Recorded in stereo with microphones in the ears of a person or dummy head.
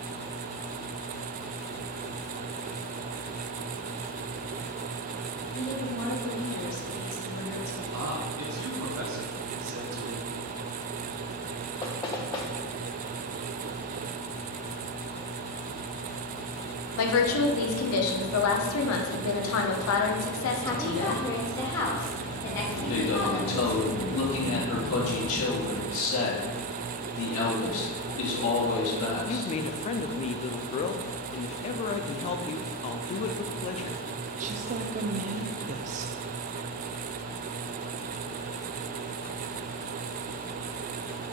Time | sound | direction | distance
5.5 | a woman speaking | 25° left (ahead or behind) | 2.5 m
7.9 | a man speaking | 65° right (ahead or behind) | 1.4 m
11.8 | knocking | 20° left (ahead or behind) | 1.0 m
17.0 | a woman speaking | 70° left (ahead or behind) | 1.2 m
20.6 | a woman speaking | 20° left (ahead or behind) | 1.1 m
22.8 | a man speaking | 70° left (ahead or behind) | 2.5 m
29.3 | a woman speaking | 30° left (ahead or behind) | 0.6 m
34.4 | a woman speaking | 35° right (ahead or behind) | 0.6 m